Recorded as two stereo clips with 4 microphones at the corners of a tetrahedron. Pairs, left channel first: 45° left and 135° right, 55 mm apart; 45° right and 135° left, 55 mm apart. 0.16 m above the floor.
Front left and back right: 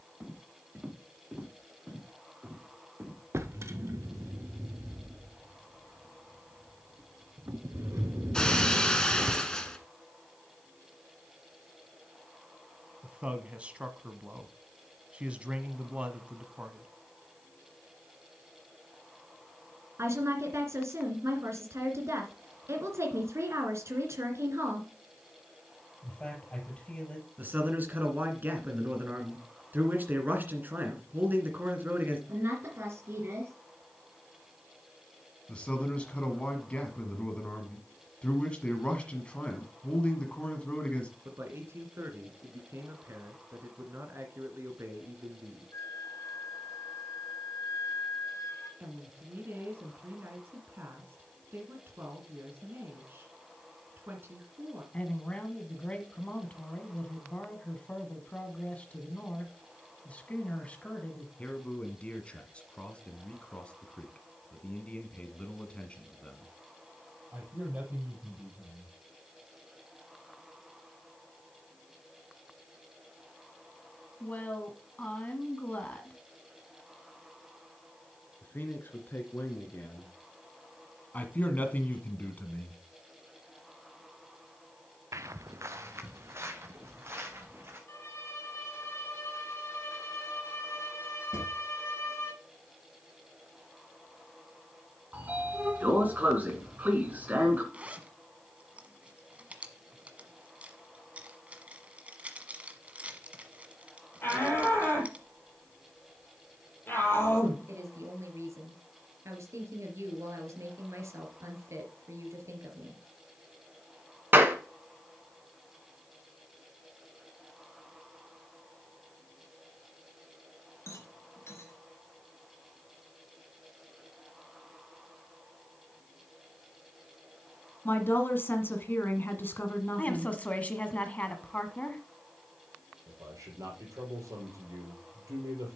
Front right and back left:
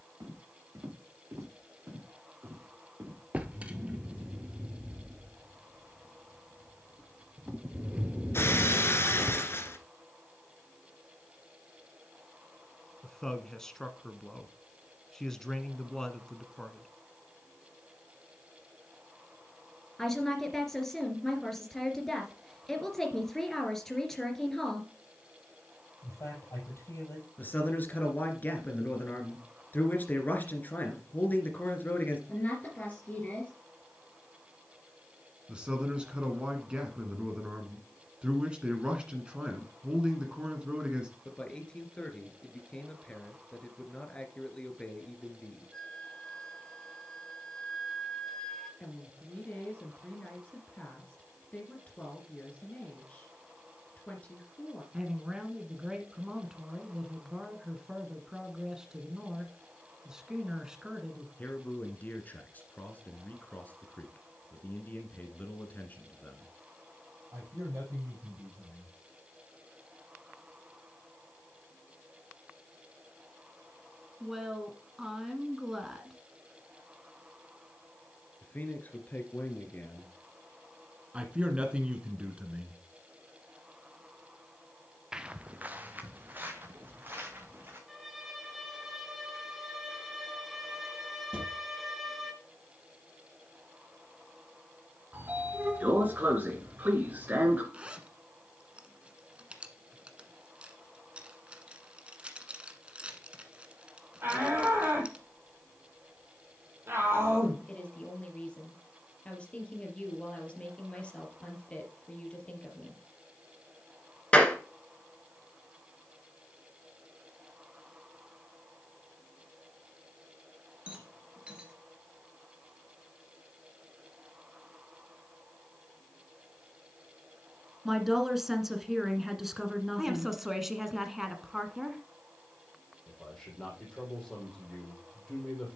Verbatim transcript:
The thug has struck her blow. She is draining the blood of the departed. I shall not get back so soon. My horse is tired to death. It will take me three hours to reach Hurricane Hall. In fact, I could feel it. The Southerners cut a wide gap in the Northern Army, through which they rushed in triumph, holding the Corinth Road against... I'm not the prosecutor. The Southerners cut a wide gap in the Northern Army, through which they rushed in triumph, holding the Corinth Road against... But by eighteen thirty, it became apparent that it would not accurately obey even these. And when three days and three nights had passed, they were twelve years in age. Twenty-four. Having rounded the great promontory that had barred her further progress to the north, the schooner skirted it. Caribou and deer tracks crossed and recrossed the creek, but the Indian paid little attention to them. I fear nothing you can do for me. Well, I'm glad. The Phoenix would take wing again. I fear nothing you can do to me. Doors closing. Please stand. Ah! Oh! It is the only reason. I was thinking of you while I was making myself unfit for you to think of me. My duller sense of hearing had discovered nothing. I am so sorry she has not had a partner. If I should not be troublesome to you, do me the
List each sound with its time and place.
0.2 s footsteps: 155° left, 4.5 m; by 4.3 s 170° right, 3.5 m
3.3 s a drawer: 160° right, 0.7 m
8.3 s breaking glass: 25° right, 1.2 m
13.0 s a man speaking: 110° right, 1.1 m
20.0 s a woman speaking: 125° right, 2.5 m
26.0 s a man speaking: 25° right, 4 m
27.4 s a man speaking: 90° right, 2 m
32.3 s a woman speaking: 100° right, 2.5 m
35.5 s a man speaking: 85° left, 1.4 m
41.2 s a man speaking: 115° right, 1.9 m
45.7 s a flute: 30° left, 1.3 m
48.8 s a woman speaking: 100° right, 2.5 m
54.9 s a man speaking: 70° left, 1.4 m
61.4 s a man speaking: 10° right, 1.4 m
67.3 s a man speaking: 165° left, 5.5 m
74.2 s a woman speaking: 50° left, 1.2 m
78.4 s a man speaking: 5° left, 1.8 m
81.1 s a man speaking: 80° left, 1.6 m
85.1 s footsteps: 150° right, 0.6 m; by 87.8 s 175° right, 4.5 m
87.9 s a violin: 50° left, 1.6 m
91.3 s a drawer: 65° left, 2.5 m
95.1 s a sliding door: straight behind, 1.9 m
97.7 s a zipper: 175° right, 1.2 m
104.2 s a shout: 90° left, 4 m
107.7 s a woman speaking: 115° right, 3 m
114.3 s a clap: 105° right, 1.8 m
120.9 s a rattle: 65° left, 2.5 m
127.8 s a woman speaking: 55° left, 1.3 m
130.0 s a woman speaking: 55° left, 1.2 m
133.1 s a man speaking: 130° right, 4.5 m